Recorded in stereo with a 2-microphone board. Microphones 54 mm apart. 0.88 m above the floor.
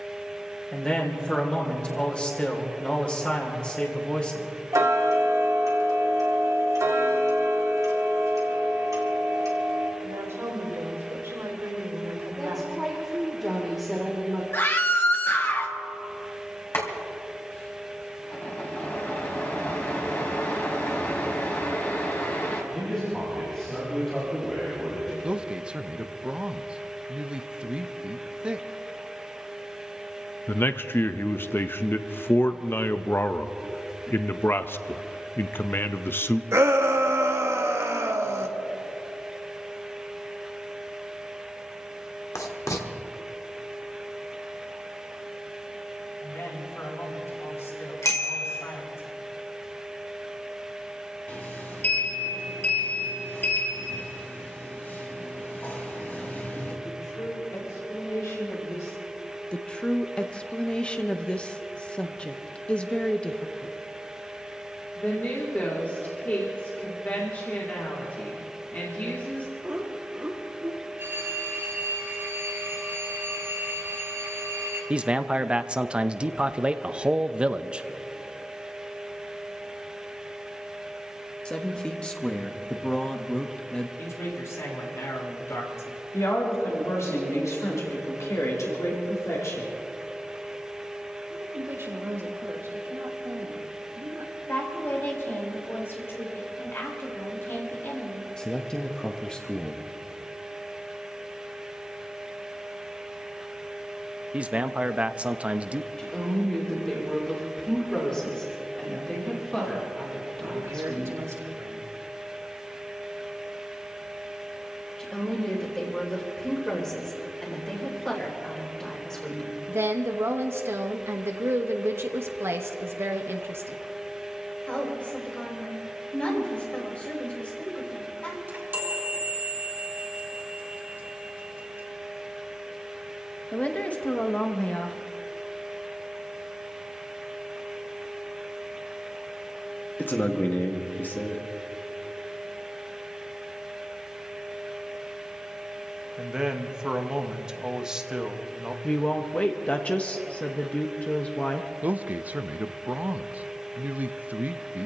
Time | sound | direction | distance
0.7 | a man speaking | 25° left (ahead or behind) | 2.5 m
4.7 | ticking | 80° right | 2 m
10.0 | a woman speaking | 60° right (ahead or behind) | 3.5 m
12.4 | a woman speaking | 5° right (ahead or behind) | 2.5 m
14.5 | a scream | 45° left (ahead or behind) | 1.8 m
16.7 | boiling | 50° left (ahead or behind) | 3.5 m
22.7 | a man speaking | 10° left (ahead or behind) | 5.5 m
25.2 | a man speaking | 15° right (ahead or behind) | 0.7 m
30.5 | a man speaking | 45° left (ahead or behind) | 0.6 m
36.5 | a shout | 60° right (ahead or behind) | 1.5 m
42.4 | writing | 85° left | 1.5 m
46.2 | a man speaking | 60° left (ahead or behind) | 6.5 m
48.0 | a bicycle bell | 65° left (ahead or behind) | 2 m
51.3 | a sliding door | 45° left (ahead or behind) | 4 m
56.8 | a woman speaking | 85° left | 7.5 m
59.5 | a woman speaking | 20° left (ahead or behind) | 0.8 m
65.0 | a woman speaking | 35° left (ahead or behind) | 2.5 m
69.6 | laughter | 30° right (ahead or behind) | 1.8 m
71.0 | a phone ringing | 50° right (ahead or behind) | 5.5 m
74.9 | a man speaking | 20° right (ahead or behind) | 0.5 m
81.5 | a man speaking | 20° left (ahead or behind) | 1.0 m
84.0 | a man speaking | 65° left (ahead or behind) | 3.5 m
86.1 | a woman speaking | 75° left (ahead or behind) | 4 m
91.3 | a woman speaking | 55° right (ahead or behind) | 3 m
94.5 | a woman speaking | 45° left (ahead or behind) | 4 m
98.4 | a man speaking | 15° left (ahead or behind) | 0.9 m
104.3 | a man speaking | 25° right (ahead or behind) | 0.6 m
106.0 | a woman speaking | 10° left (ahead or behind) | 3 m
110.4 | a man speaking | 65° right (ahead or behind) | 3 m
115.0 | a woman speaking | 25° left (ahead or behind) | 3 m
119.7 | a woman speaking | 50° right (ahead or behind) | 1.0 m
124.7 | a woman speaking | 25° left (ahead or behind) | 4 m
128.5 | a chime | 40° right (ahead or behind) | 2.5 m
133.5 | a woman speaking | 30° left (ahead or behind) | 1.1 m
140.0 | a man speaking | 35° left (ahead or behind) | 1.4 m
146.2 | a man speaking | 15° right (ahead or behind) | 1.1 m
148.8 | a woman speaking | 25° left (ahead or behind) | 0.8 m
151.8 | a man speaking | 30° right (ahead or behind) | 0.5 m